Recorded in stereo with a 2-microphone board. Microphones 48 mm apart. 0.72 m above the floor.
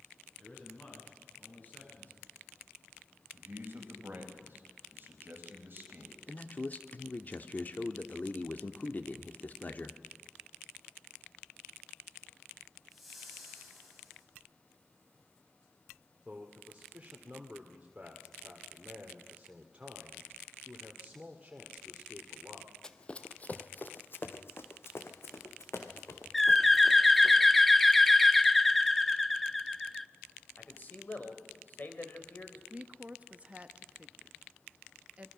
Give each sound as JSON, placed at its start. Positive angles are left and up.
{"t": 0.4, "sound": "a man speaking", "side_deg": 35, "distance_m": 7.0}
{"t": 3.3, "sound": "a man speaking", "side_deg": -40, "distance_m": 4.0}
{"t": 6.3, "sound": "a man speaking", "side_deg": 35, "distance_m": 1.4}
{"t": 12.9, "sound": "a whoosh", "side_deg": 0, "distance_m": 5.5}
{"t": 16.2, "sound": "a man speaking", "side_deg": -25, "distance_m": 2.0}
{"t": 22.8, "sound": "running footsteps", "side_deg": 15, "distance_m": 1.0}
{"t": 26.3, "sound": "a bird", "side_deg": 0, "distance_m": 0.5}
{"t": 30.6, "sound": "a man speaking", "side_deg": 40, "distance_m": 3.0}
{"t": 32.7, "sound": "a woman speaking", "side_deg": -30, "distance_m": 1.1}